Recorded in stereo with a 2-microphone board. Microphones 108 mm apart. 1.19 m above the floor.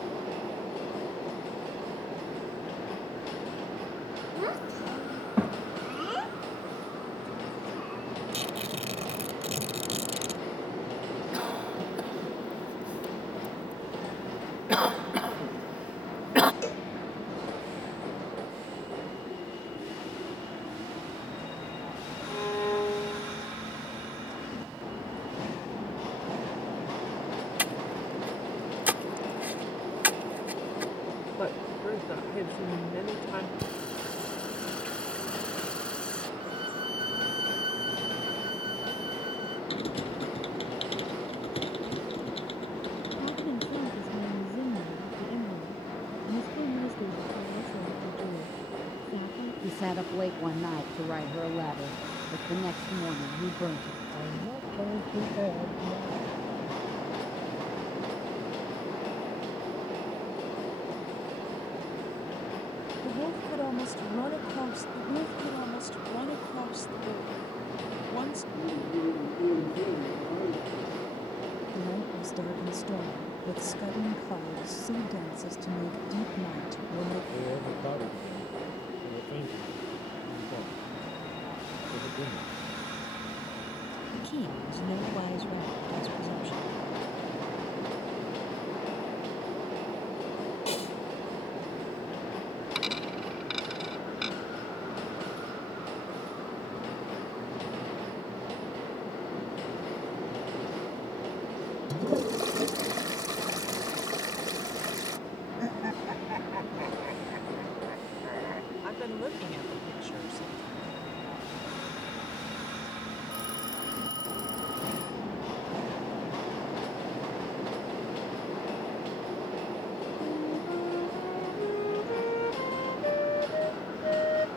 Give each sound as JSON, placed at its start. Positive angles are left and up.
{"t": 4.4, "sound": "a child speaking", "side_deg": -45}
{"t": 8.3, "sound": "tearing paper", "side_deg": -85}
{"t": 11.3, "sound": "a cough", "side_deg": -10}
{"t": 16.6, "sound": "a cowbell", "side_deg": 25}
{"t": 22.3, "sound": "a violin", "side_deg": 25}
{"t": 27.6, "sound": "breathing", "side_deg": -15}
{"t": 31.4, "sound": "a woman speaking", "side_deg": 15}
{"t": 33.6, "sound": "singing", "side_deg": 10}
{"t": 36.4, "sound": "a violin", "side_deg": -55}
{"t": 39.7, "sound": "typing on a keyboard", "side_deg": 60}
{"t": 43.1, "sound": "a woman speaking", "side_deg": 80}
{"t": 49.6, "sound": "a woman speaking", "side_deg": 0}
{"t": 54.1, "sound": "a man speaking", "side_deg": -15}
{"t": 63.0, "sound": "a woman speaking", "side_deg": 25}
{"t": 65.0, "sound": "a woman speaking", "side_deg": 65}
{"t": 68.5, "sound": "a man speaking", "side_deg": 45}
{"t": 71.7, "sound": "a woman speaking", "side_deg": 35}
{"t": 77.3, "sound": "a man speaking", "side_deg": 70}
{"t": 84.1, "sound": "a woman speaking", "side_deg": 65}
{"t": 90.7, "sound": "a snare drum", "side_deg": 85}
{"t": 92.8, "sound": "a dropped coin", "side_deg": -5}
{"t": 101.9, "sound": "a toilet flushing", "side_deg": -40}
{"t": 105.6, "sound": "laughter", "side_deg": -30}
{"t": 108.8, "sound": "a woman speaking", "side_deg": -5}
{"t": 113.3, "sound": "a phone ringing", "side_deg": -40}
{"t": 120.2, "sound": "a flute", "side_deg": 70}